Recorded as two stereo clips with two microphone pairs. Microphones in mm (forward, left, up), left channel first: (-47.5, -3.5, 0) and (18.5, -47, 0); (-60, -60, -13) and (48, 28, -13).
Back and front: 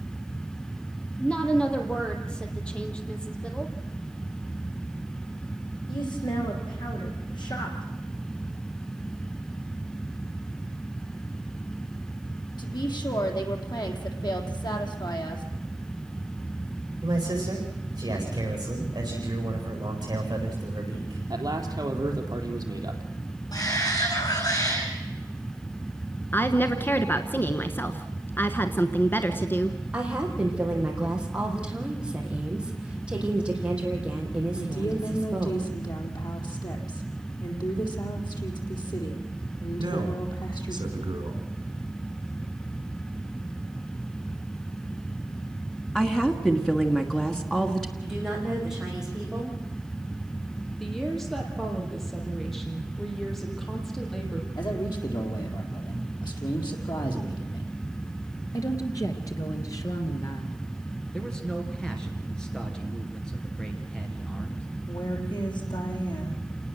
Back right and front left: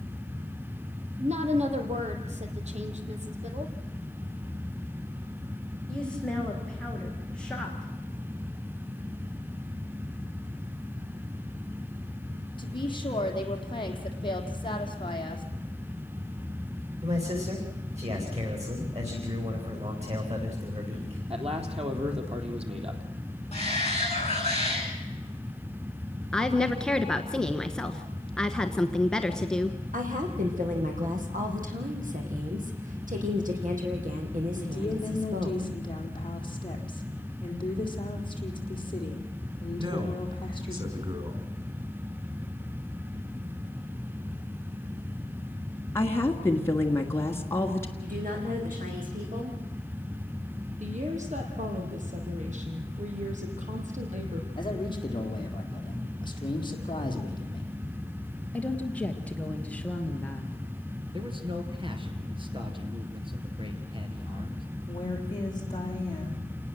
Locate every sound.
1.2 s a woman speaking: 70° left, 3 m
5.9 s a woman speaking: 135° left, 6.5 m
12.6 s a woman speaking: 165° left, 3.5 m
17.0 s a man speaking: straight ahead, 8.5 m
21.3 s a man speaking: straight ahead, 3.5 m
23.5 s a shout: 175° left, 9 m
26.3 s a woman speaking: 140° left, 1.1 m
29.9 s a woman speaking: 40° left, 4.5 m
34.5 s a woman speaking: 170° left, 4.5 m
39.8 s a man speaking: 15° right, 5 m
46.0 s a woman speaking: 145° right, 1.5 m
48.0 s a woman speaking: 50° left, 8.5 m
50.8 s a woman speaking: 60° left, 3.5 m
54.5 s a man speaking: 165° left, 4.5 m
58.5 s a woman speaking: 145° left, 2.5 m
61.1 s a man speaking: 70° left, 2 m
64.9 s a woman speaking: 160° left, 6 m